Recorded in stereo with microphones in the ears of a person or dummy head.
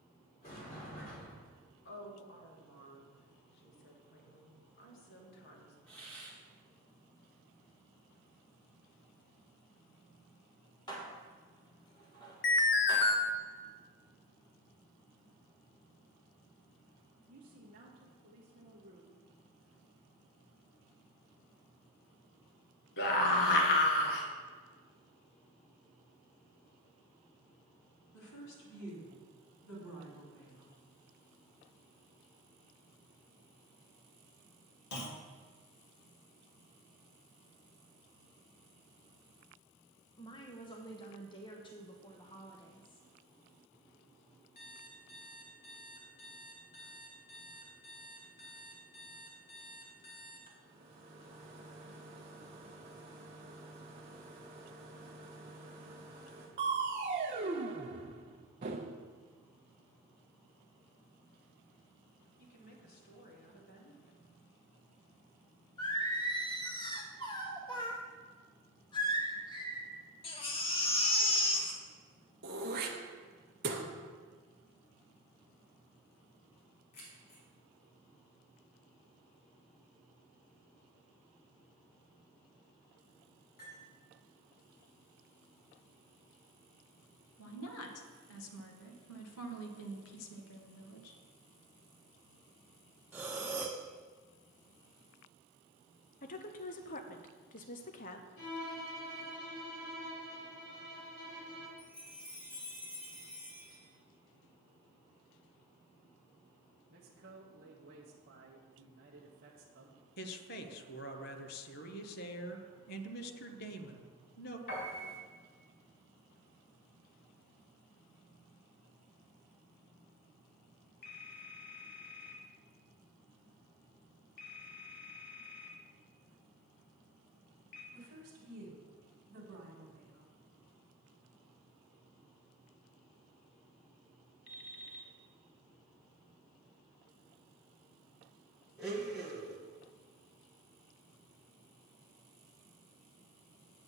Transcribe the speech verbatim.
Oh, Armand, she said faintly, I sometimes... You see mounted policemen on the roof. The first view, the bridal veil. Mine was only done a day or two before the holidays. Asked Margaret, who had formerly been the peacemaker of the village. I took him to his apartment, dismissed the cab. Mexico laid waste by united effects of... His face wore a rather serious air, and Mister Damon, no... The first view, the bridal veil.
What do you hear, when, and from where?
0.4 s a sliding door: 40° left (ahead or behind), 3.5 m
1.9 s a woman speaking: 60° left (ahead or behind), 1.2 m
5.9 s a hiss: 5° left (ahead or behind), 1.4 m
10.9 s dishes clattering: 25° left (ahead or behind), 2 m
12.4 s an alarm: 55° left (ahead or behind), 0.7 m
17.3 s a woman speaking: 45° right (ahead or behind), 0.8 m
23.0 s a scream: 60° left (ahead or behind), 0.8 m
28.1 s a woman speaking: 85° left, 2.5 m
34.9 s a clunk: 60° left (ahead or behind), 1.0 m
40.2 s a woman speaking: 25° left (ahead or behind), 0.7 m
44.5 s an alarm clock: 50° left (ahead or behind), 1.8 m
50.6 s a rattle: 20° right (ahead or behind), 1.0 m
56.6 s crushing: 35° right (ahead or behind), 0.6 m
62.4 s a woman speaking: 55° left (ahead or behind), 1.3 m
65.8 s singing: 25° left (ahead or behind), 1.4 m
70.2 s a baby crying: 30° left (ahead or behind), 1.0 m
72.4 s throat clearing: 50° right (ahead or behind), 0.8 m
76.9 s keys jangling: 45° left (ahead or behind), 2.5 m
83.6 s cutlery clinking: 45° left (ahead or behind), 4 m
87.4 s a woman speaking: 85° left, 1.2 m
93.1 s breathing: 5° right (ahead or behind), 0.9 m
96.2 s a woman speaking: 40° left (ahead or behind), 0.6 m
98.4 s a violin: 85° left, 2.5 m
101.8 s a chime: 30° left (ahead or behind), 2.5 m
106.9 s a man speaking: 45° right (ahead or behind), 0.8 m
110.2 s a man speaking: 55° left (ahead or behind), 0.6 m
114.7 s a piano: 60° left (ahead or behind), 3 m
121.0 s a phone ringing: 65° left (ahead or behind), 1.4 m
127.9 s a woman speaking: 45° right (ahead or behind), 1.8 m
134.5 s an alarm clock: 55° right (ahead or behind), 1.9 m
138.8 s a blender: 5° right (ahead or behind), 1.7 m